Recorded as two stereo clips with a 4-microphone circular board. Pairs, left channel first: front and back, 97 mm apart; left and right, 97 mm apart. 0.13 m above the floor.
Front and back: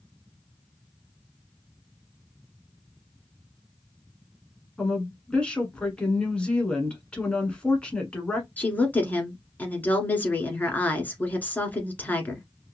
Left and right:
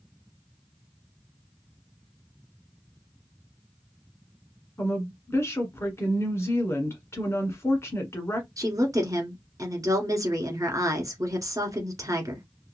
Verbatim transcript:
From a bishopric in New Zealand to an unfortunate direct. She looked at him, and the dull misery in her eyes would have softened a tiger.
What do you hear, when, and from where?
4.8 s a woman speaking: 70° left, 1.3 m
8.6 s a woman speaking: 65° right, 1.3 m